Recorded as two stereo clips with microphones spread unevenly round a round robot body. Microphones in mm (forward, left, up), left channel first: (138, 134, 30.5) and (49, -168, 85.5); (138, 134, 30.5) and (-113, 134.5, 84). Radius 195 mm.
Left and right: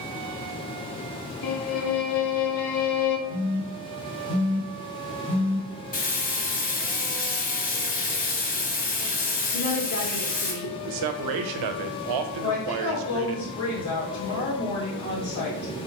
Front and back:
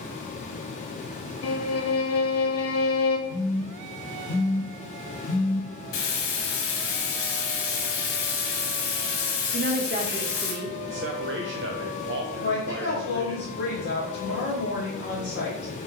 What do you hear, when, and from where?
1.4 s a violin: 35° left, 0.7 m
3.3 s a phone buzzing: 10° right, 1.0 m
5.9 s frying: 15° left, 0.9 m
9.5 s a woman speaking: 125° left, 1.2 m
10.8 s a man speaking: 125° right, 0.5 m
12.4 s a woman speaking: 40° left, 1.8 m